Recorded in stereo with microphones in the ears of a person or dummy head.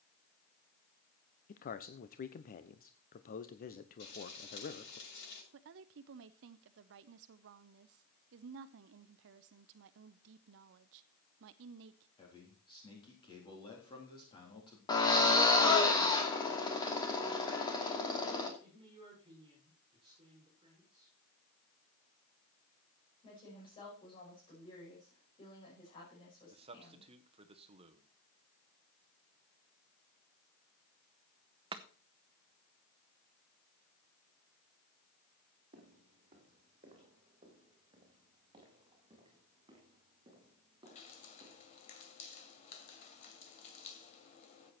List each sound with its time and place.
1.5 s a man speaking: 35° left (ahead or behind), 0.9 m
4.0 s frying: 65° left (ahead or behind), 7 m
5.5 s a woman speaking: 55° right (ahead or behind), 0.6 m
12.2 s a man speaking: 20° left (ahead or behind), 3.5 m
14.9 s a drill: 20° left (ahead or behind), 2.5 m
18.6 s a woman speaking: 30° right (ahead or behind), 6.5 m
23.2 s a woman speaking: 25° left (ahead or behind), 6 m
26.5 s a man speaking: 30° right (ahead or behind), 1.2 m
31.7 s chopping: 30° right (ahead or behind), 0.7 m
35.7 s footsteps: 30° right (ahead or behind), 3 m; by 41.6 s 25° right (ahead or behind), 8 m
40.9 s dripping: 40° left (ahead or behind), 2 m